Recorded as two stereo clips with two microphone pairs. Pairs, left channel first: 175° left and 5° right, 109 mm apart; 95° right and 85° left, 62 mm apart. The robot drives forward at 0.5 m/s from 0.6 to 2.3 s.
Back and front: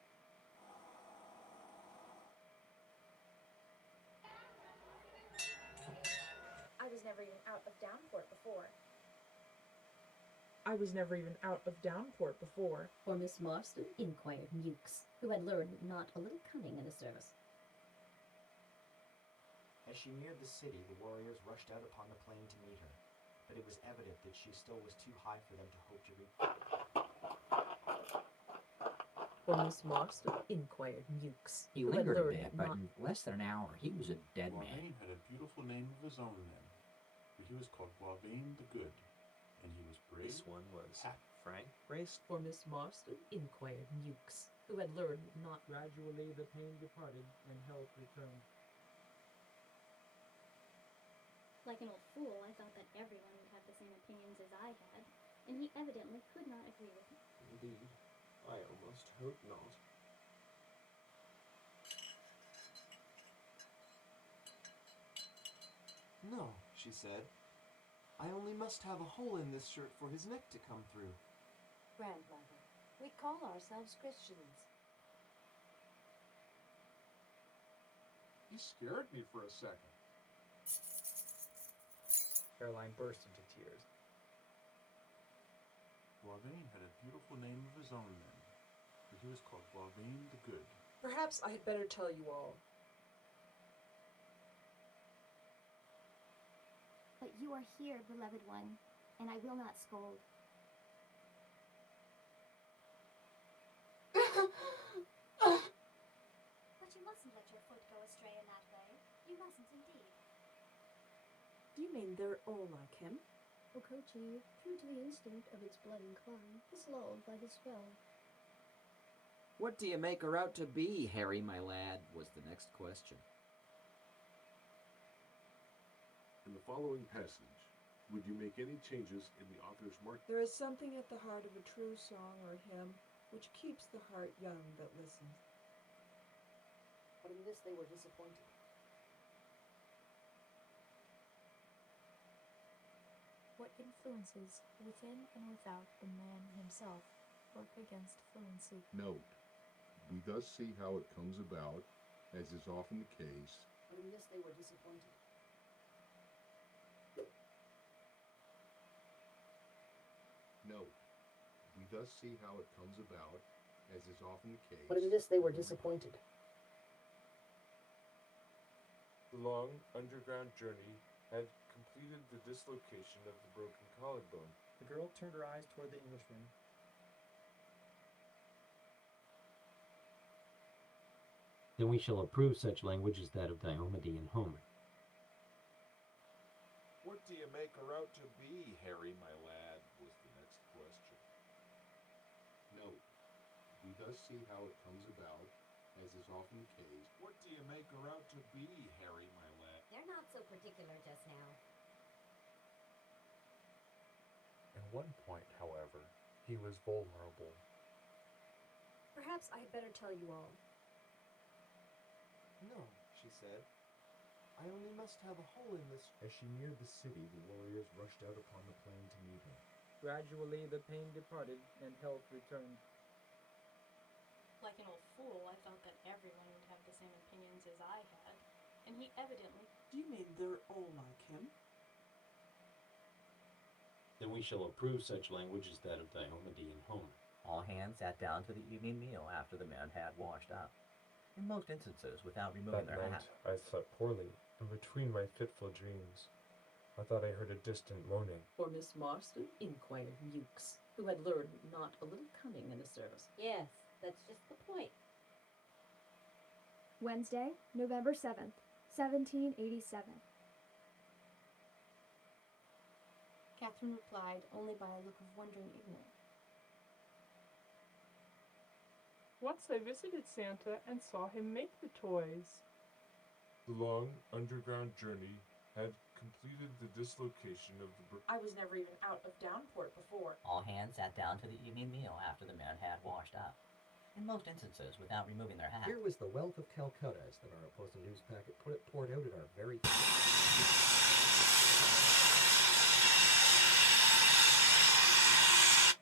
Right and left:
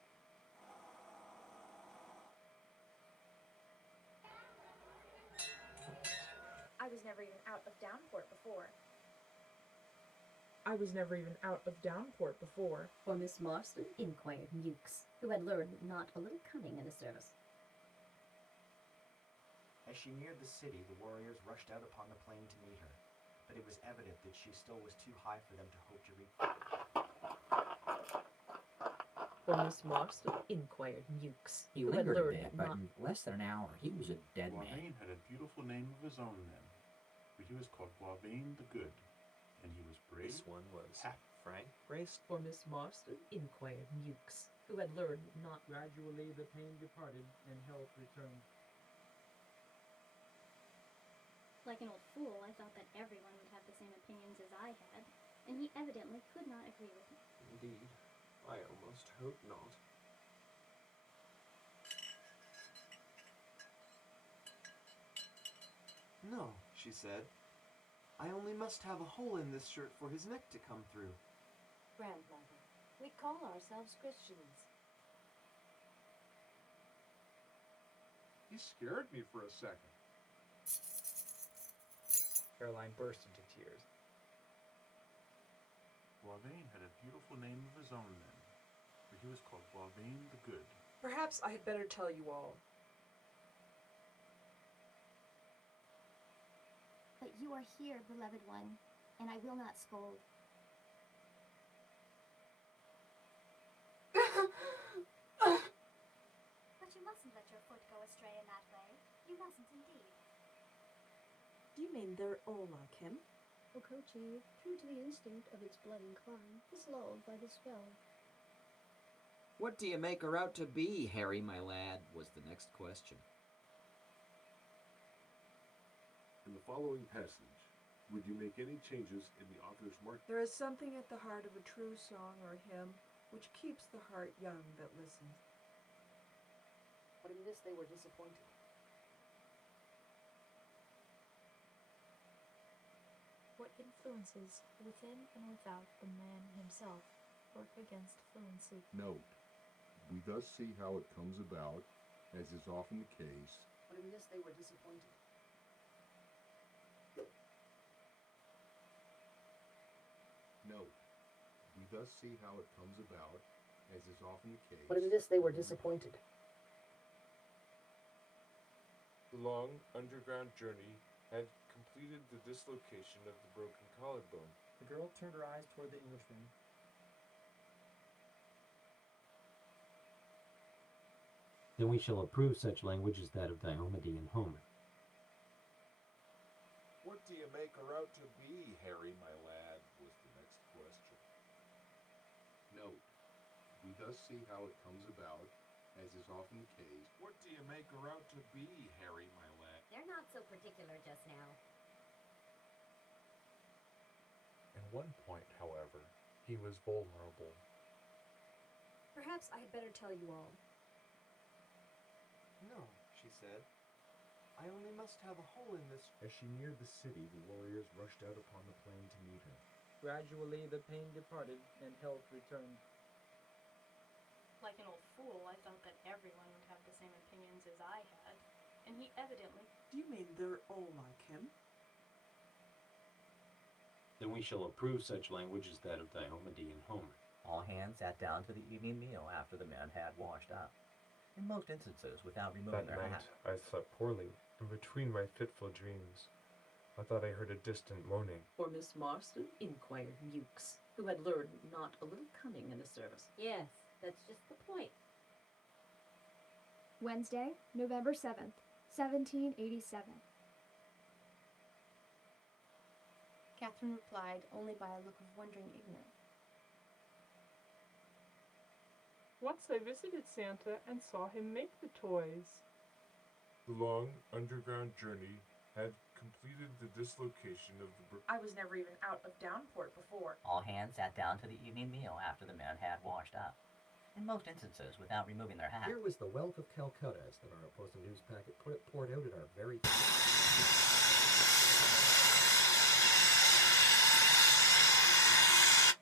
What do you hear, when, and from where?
4.2 s a bell: 60° left, 0.7 m
6.8 s a woman speaking: 145° right, 1.4 m
10.7 s a woman speaking: 60° left, 1.2 m
13.1 s a woman speaking: 140° left, 1.9 m
19.9 s a man speaking: 160° left, 2.5 m
26.4 s running footsteps: 175° right, 2 m; by 30.4 s 105° left, 0.5 m
29.5 s a woman speaking: 150° left, 0.9 m
31.8 s a man speaking: 105° left, 1.1 m
34.5 s a man speaking: 160° left, 2.5 m
40.2 s a man speaking: 110° left, 0.8 m
42.3 s a woman speaking: 85° right, 1.3 m
45.7 s a man speaking: 140° right, 1.5 m
51.6 s a woman speaking: 160° right, 1.0 m
57.4 s a man speaking: 175° left, 2.5 m
61.8 s a clink: 160° right, 1.8 m
66.2 s a man speaking: 160° left, 3 m
72.0 s a woman speaking: 145° left, 1.7 m
78.5 s a man speaking: 165° left, 2 m
80.7 s keys jangling: straight ahead, 0.6 m
82.6 s a man speaking: 155° left, 0.9 m
86.2 s a man speaking: 150° left, 2 m
91.0 s a woman speaking: 150° left, 1.9 m
97.2 s a woman speaking: 15° right, 0.8 m
104.1 s a gasp: 135° left, 1.8 m
106.8 s a woman speaking: 160° left, 2.5 m
111.8 s a woman speaking: 50° right, 1.0 m
113.7 s a woman speaking: 150° left, 1.6 m
119.6 s a man speaking: 30° right, 0.8 m
126.5 s a man speaking: 105° left, 1.4 m
130.3 s a woman speaking: 175° left, 2.5 m
137.2 s a man speaking: 160° left, 2.5 m
143.6 s a woman speaking: 135° left, 1.2 m
148.9 s a man speaking: 75° left, 1.0 m
153.9 s a man speaking: 170° right, 2.5 m
157.2 s a whoosh: 135° right, 1.0 m
160.6 s a man speaking: 95° left, 1.4 m
164.9 s a man speaking: 130° right, 1.1 m
169.3 s a man speaking: 170° left, 1.0 m
174.8 s a man speaking: 80° left, 1.2 m
181.8 s a man speaking: 80° right, 1.1 m
187.0 s a man speaking: 105° left, 1.3 m
192.7 s a man speaking: 170° right, 2 m
197.2 s a man speaking: 165° left, 2.5 m
199.9 s a woman speaking: 140° right, 1.8 m
204.7 s a man speaking: 125° right, 1.0 m
209.2 s a woman speaking: 125° right, 1.3 m
212.6 s a man speaking: 155° right, 2.0 m
216.2 s a man speaking: 130° right, 1.5 m
220.0 s a man speaking: 30° left, 0.8 m
224.6 s a woman speaking: 160° left, 2.5 m
229.9 s a woman speaking: 165° left, 2.5 m
234.2 s a man speaking: 170° right, 2 m
237.4 s a man speaking: 110° left, 1.3 m
242.7 s a man speaking: 150° right, 1.4 m
248.6 s a woman speaking: 170° right, 1.6 m
253.4 s a woman speaking: 140° right, 1.1 m
257.0 s a woman speaking: 5° right, 0.8 m
263.6 s a woman speaking: 175° left, 1.4 m
269.4 s a woman speaking: 125° left, 0.8 m
273.7 s a man speaking: 135° left, 1.8 m
278.3 s a woman speaking: 165° left, 2.5 m
280.4 s a man speaking: 170° right, 2.5 m
285.9 s a man speaking: 115° right, 1.4 m
289.8 s sawing: 65° right, 0.6 m